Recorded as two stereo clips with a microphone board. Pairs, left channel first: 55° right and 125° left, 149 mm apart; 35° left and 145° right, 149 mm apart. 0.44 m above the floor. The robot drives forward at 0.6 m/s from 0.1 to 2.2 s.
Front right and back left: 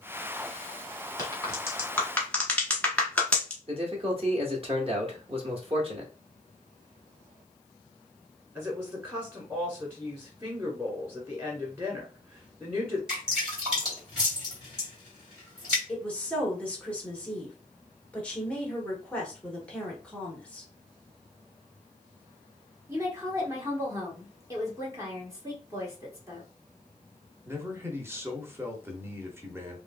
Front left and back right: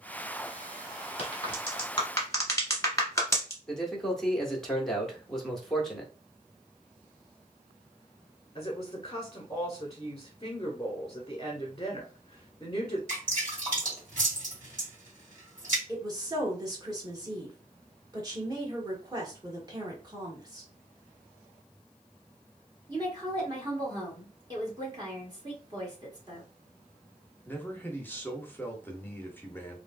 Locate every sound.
1.2 s a crack: 5° left, 1.4 m; by 3.6 s 10° left, 1.1 m
3.7 s a man speaking: 120° left, 0.9 m
8.6 s a woman speaking: 60° left, 1.3 m
13.1 s dripping: 150° right, 2.5 m
15.9 s a woman speaking: 130° right, 1.1 m
22.9 s a woman speaking: straight behind, 1.5 m
27.4 s a man speaking: 85° left, 0.7 m